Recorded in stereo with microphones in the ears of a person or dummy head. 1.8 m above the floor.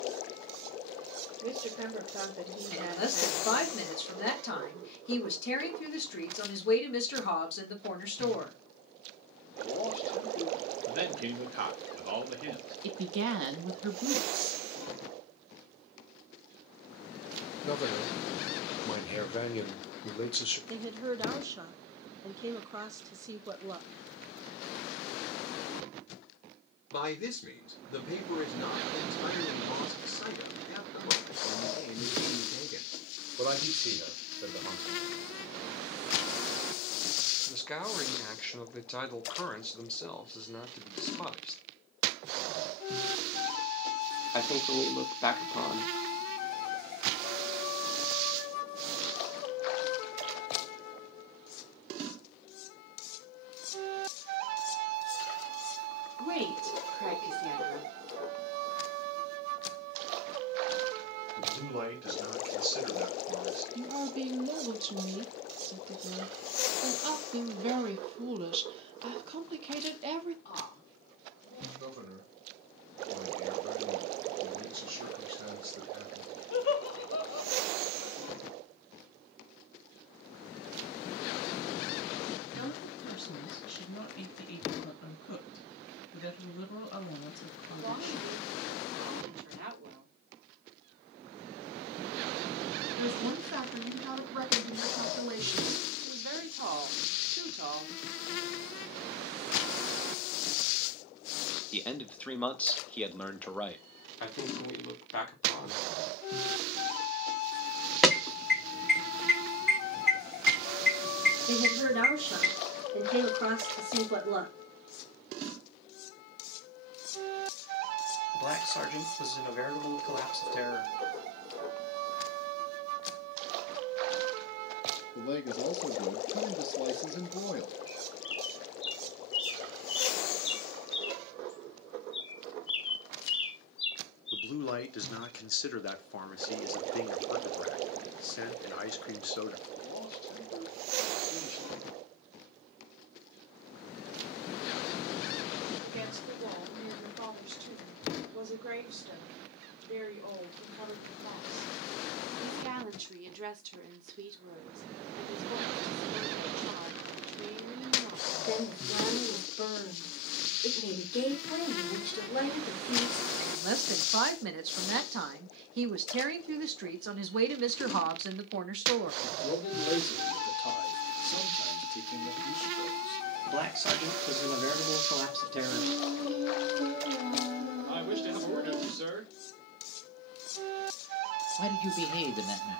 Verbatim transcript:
Mister Pembroke thought that he had... Less than five minutes from that time, he was tearing through the streets on his way to Mister Hobbs at the corner store. Then came the cop with all the hints. It began with her boots. Governor, mein Herr Vanian, relates a... They had heard our shot and came across to see what luck. By this means, the paper is not entirely lost sight of at the moment when the aim is being taken. But I did see her, said the hunter. The scouring action of the tidal currents themselves is not to be despised. I think when we look back upon Great, cried Cassandra. The blue light does not consider that forest. You are being noble to me, said the girl. And I've been very foolish. I've complicated everything. Governor, my dear Vanian, it's a circumstance that happened. Healthy persons should not eat the apricot uncooked, without a liberal allowance of condensation. Turn out well. There's one factor you haven't reckoned in your calculations. Very tall. Too tall. The end of three months, he had learned to write. I think when we look back upon They had heard our shot and came across to see what luck. The Black Sergeant was in a veritable collapse of terror. The leg is also good, cut into slices and broiled. The blue light does not consider that pharmacy as a thing of bric-a-brac, scent and ice cream soda. Against the wall near your father's tomb was a gravestone, very old and covered with moss. His gallantry addressed her in sweet words, and his voice was charred by the trailing moss. Then the flannel was burned. It made a gay flame in which to light the feast. In less than five minutes from that time, he was tearing through the streets on his way to Mister Hobbs in the corner store. Rolling lazily with the tide, sometimes taking a few strokes. The Black Sergeant was in a veritable collapse of terror. I wish to have a word with you, sir. Why did you behave in that manner?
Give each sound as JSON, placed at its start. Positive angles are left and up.
{"t": 1.4, "sound": "a woman speaking", "side_deg": -30, "distance_m": 0.7}
{"t": 2.7, "sound": "a woman speaking", "side_deg": 70, "distance_m": 1.2}
{"t": 9.6, "sound": "a man speaking", "side_deg": 55, "distance_m": 1.5}
{"t": 10.9, "sound": "a man speaking", "side_deg": -50, "distance_m": 0.7}
{"t": 12.8, "sound": "a woman speaking", "side_deg": -70, "distance_m": 0.6}
{"t": 17.6, "sound": "a man speaking", "side_deg": 30, "distance_m": 0.6}
{"t": 20.7, "sound": "a woman speaking", "side_deg": -25, "distance_m": 0.5}
{"t": 26.9, "sound": "a man speaking", "side_deg": 75, "distance_m": 0.7}
{"t": 33.4, "sound": "a man speaking", "side_deg": -45, "distance_m": 1.0}
{"t": 37.5, "sound": "a man speaking", "side_deg": 5, "distance_m": 0.6}
{"t": 44.3, "sound": "a man speaking", "side_deg": 20, "distance_m": 0.8}
{"t": 56.2, "sound": "a woman speaking", "side_deg": -60, "distance_m": 1.0}
{"t": 61.4, "sound": "a man speaking", "side_deg": -55, "distance_m": 1.9}
{"t": 63.8, "sound": "a woman speaking", "side_deg": -35, "distance_m": 0.6}
{"t": 70.5, "sound": "a woman speaking", "side_deg": 45, "distance_m": 1.5}
{"t": 71.8, "sound": "a man speaking", "side_deg": -50, "distance_m": 1.3}
{"t": 76.5, "sound": "laughter", "side_deg": 70, "distance_m": 0.7}
{"t": 82.5, "sound": "a woman speaking", "side_deg": 75, "distance_m": 1.1}
{"t": 87.7, "sound": "a woman speaking", "side_deg": -75, "distance_m": 1.7}
{"t": 93.0, "sound": "a woman speaking", "side_deg": -70, "distance_m": 2.0}
{"t": 96.0, "sound": "a woman speaking", "side_deg": -60, "distance_m": 0.9}
{"t": 101.7, "sound": "a man speaking", "side_deg": 10, "distance_m": 0.6}
{"t": 104.2, "sound": "a man speaking", "side_deg": 85, "distance_m": 1.7}
{"t": 108.0, "sound": "an alarm", "side_deg": -5, "distance_m": 0.5}
{"t": 111.5, "sound": "a woman speaking", "side_deg": -60, "distance_m": 1.0}
{"t": 118.3, "sound": "a man speaking", "side_deg": 60, "distance_m": 1.3}
{"t": 125.2, "sound": "a man speaking", "side_deg": 55, "distance_m": 0.5}
{"t": 127.9, "sound": "a bird", "side_deg": 30, "distance_m": 0.6}
{"t": 134.3, "sound": "a man speaking", "side_deg": 75, "distance_m": 0.6}
{"t": 139.7, "sound": "a man speaking", "side_deg": 55, "distance_m": 1.3}
{"t": 145.8, "sound": "a woman speaking", "side_deg": -70, "distance_m": 1.9}
{"t": 152.4, "sound": "a woman speaking", "side_deg": -50, "distance_m": 0.9}
{"t": 158.5, "sound": "a woman speaking", "side_deg": 55, "distance_m": 1.4}
{"t": 163.4, "sound": "a woman speaking", "side_deg": -65, "distance_m": 0.6}
{"t": 169.2, "sound": "a man speaking", "side_deg": 50, "distance_m": 1.1}
{"t": 173.5, "sound": "a man speaking", "side_deg": -40, "distance_m": 0.7}
{"t": 175.7, "sound": "singing", "side_deg": -40, "distance_m": 1.7}
{"t": 177.8, "sound": "a man speaking", "side_deg": -70, "distance_m": 1.7}
{"t": 181.6, "sound": "a man speaking", "side_deg": 25, "distance_m": 0.7}